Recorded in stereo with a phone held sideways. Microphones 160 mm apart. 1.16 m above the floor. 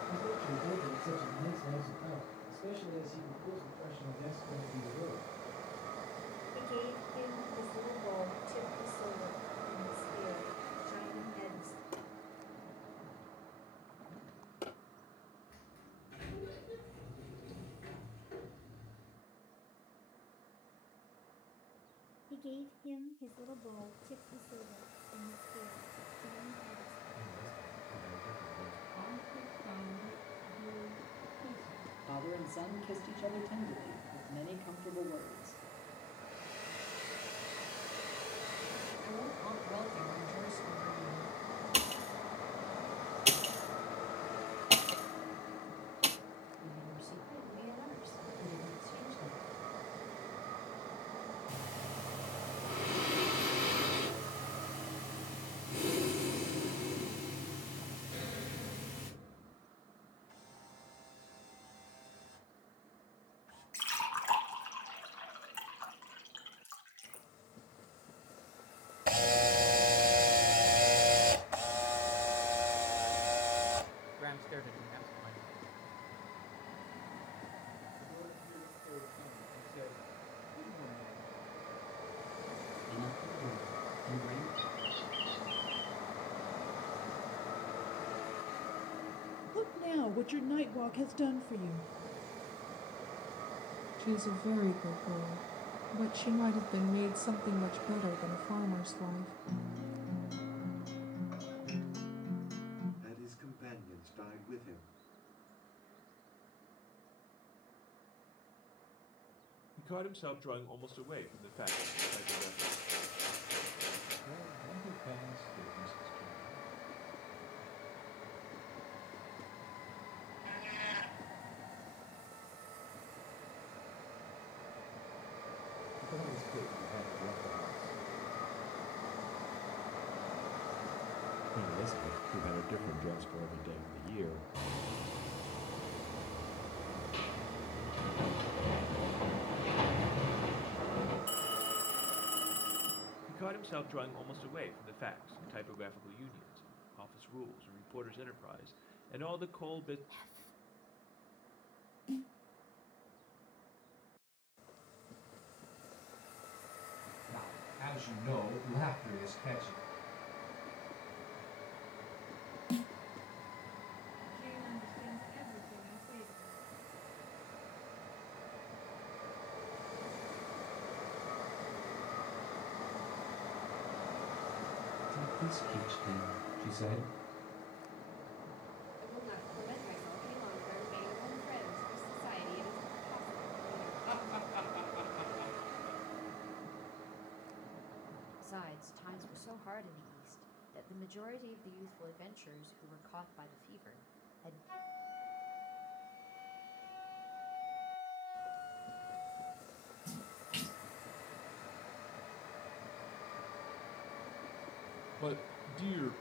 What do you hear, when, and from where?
0.1 s a man speaking: 70° left (ahead or behind), 6 m; by 5.2 s 45° left (ahead or behind), 3.5 m
6.5 s a woman speaking: 70° left (ahead or behind), 4.5 m
11.9 s chopping: 65° left (ahead or behind), 4.5 m
15.5 s a sliding door: 75° left (ahead or behind), 3 m
22.3 s a woman speaking: 45° left (ahead or behind), 1.7 m
27.1 s a man speaking: 10° left (ahead or behind), 4 m
28.9 s a woman speaking: 40° left (ahead or behind), 7 m
32.1 s a man speaking: 40° left (ahead or behind), 1.8 m
36.2 s a hair dryer: 70° left (ahead or behind), 5.5 m
39.0 s a woman speaking: 10° left (ahead or behind), 5.5 m
41.7 s a pop: 40° right (ahead or behind), 0.6 m
46.6 s a woman speaking: 50° left (ahead or behind), 6.5 m
51.5 s breathing: 55° left (ahead or behind), 7.5 m
58.1 s an explosion: 30° left (ahead or behind), 4.5 m
60.3 s a camera shutter: 50° left (ahead or behind), 9.5 m
63.7 s a splash: 15° left (ahead or behind), 2.5 m
69.1 s a camera shutter: 65° right (ahead or behind), 1.0 m
71.5 s a camera shutter: 15° right (ahead or behind), 0.9 m
74.2 s a man speaking: 20° right (ahead or behind), 1.2 m
78.0 s a man speaking: 70° left (ahead or behind), 1.5 m
82.9 s a man speaking: 35° left (ahead or behind), 6 m
84.5 s a bird: 15° left (ahead or behind), 3 m
89.5 s a woman speaking: 50° left (ahead or behind), 0.9 m
94.0 s a woman speaking: 30° right (ahead or behind), 0.7 m
99.5 s a guitar: 20° left (ahead or behind), 5.5 m
103.0 s a man speaking: 55° left (ahead or behind), 9.5 m
109.8 s a man speaking: 30° left (ahead or behind), 1.4 m
111.7 s a rattle: 60° left (ahead or behind), 7.5 m
114.2 s a man speaking: 35° right (ahead or behind), 1.8 m
120.5 s a cat meowing: 60° right (ahead or behind), 1.3 m
126.0 s a man speaking: 20° left (ahead or behind), 1.3 m
131.6 s a man speaking: 45° left (ahead or behind), 1.2 m
134.5 s hammering: 40° left (ahead or behind), 3.5 m
141.3 s a phone ringing: 15° left (ahead or behind), 1.9 m
143.3 s a man speaking: 10° left (ahead or behind), 1.1 m
150.1 s whispering: 25° right (ahead or behind), 0.9 m
152.1 s a snare drum: 60° left (ahead or behind), 4.5 m
157.3 s a man speaking: 80° left, 6 m
162.7 s a snare drum: 30° left (ahead or behind), 1.1 m
164.3 s a woman speaking: 55° left (ahead or behind), 9.5 m
175.1 s a man speaking: 45° left (ahead or behind), 8 m
179.0 s a woman speaking: 55° left (ahead or behind), 3.5 m
184.1 s laughter: 85° left, 4 m
188.4 s a woman speaking: 15° left (ahead or behind), 1.4 m
194.7 s a flute: 25° left (ahead or behind), 9.5 m
200.1 s a splash: 50° left (ahead or behind), 8 m
205.2 s a man speaking: 35° left (ahead or behind), 1.2 m